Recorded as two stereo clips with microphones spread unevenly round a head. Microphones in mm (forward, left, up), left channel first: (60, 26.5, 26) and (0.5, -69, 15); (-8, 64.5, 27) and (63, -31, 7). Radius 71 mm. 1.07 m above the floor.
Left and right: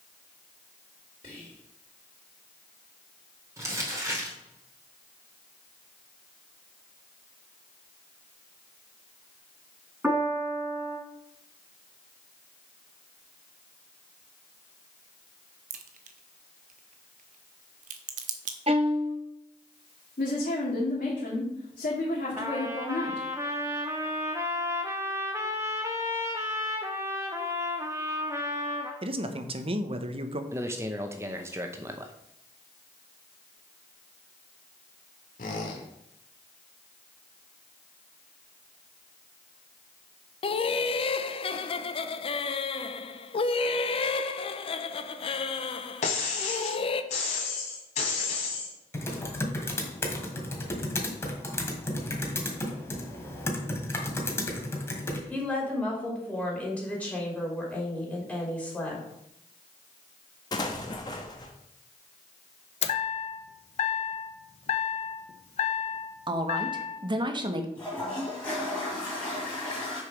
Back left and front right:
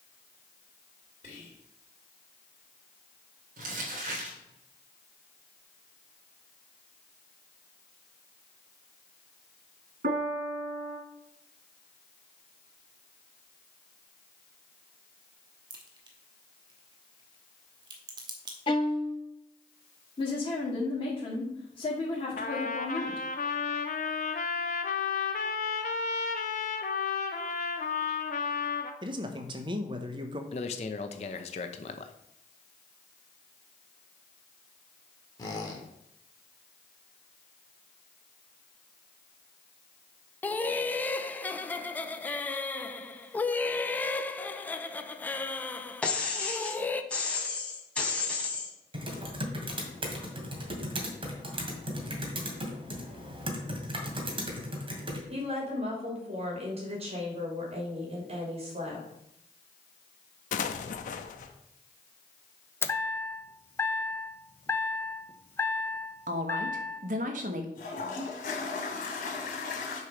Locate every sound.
1.2 s whispering: 105° left, 3 m
3.6 s crumpling: 60° right, 3 m
10.0 s a piano: 45° right, 4 m
15.7 s a crack: 120° right, 0.8 m
18.7 s a violin: straight behind, 0.8 m
20.2 s a woman speaking: 80° left, 2 m
22.4 s a trumpet: 165° left, 0.7 m
29.0 s a man speaking: 100° right, 0.9 m
30.5 s a man speaking: 170° left, 0.8 m
35.4 s a squeak: 70° left, 1.6 m
40.4 s laughter: 45° left, 0.8 m
46.0 s breaking glass: 50° left, 2 m
48.9 s typing on a keyboard: 5° right, 1.9 m
55.3 s a woman speaking: 25° right, 3 m
60.5 s an explosion: 120° left, 0.8 m
62.8 s a chime: 55° left, 0.9 m
66.3 s a woman speaking: 75° right, 1.0 m
67.8 s a toilet flushing: 135° left, 2.5 m